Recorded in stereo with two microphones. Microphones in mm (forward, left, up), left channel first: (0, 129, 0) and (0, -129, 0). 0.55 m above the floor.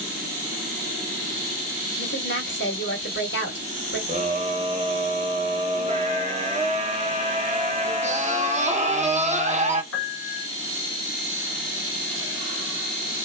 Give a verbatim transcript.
Missus Max says you are to break out. Break uh...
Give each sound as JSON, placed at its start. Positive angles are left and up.
{"t": 2.0, "sound": "a woman speaking", "side_deg": 45, "distance_m": 1.7}
{"t": 4.1, "sound": "a scream", "side_deg": -25, "distance_m": 0.7}
{"t": 9.9, "sound": "a piano", "side_deg": 60, "distance_m": 0.7}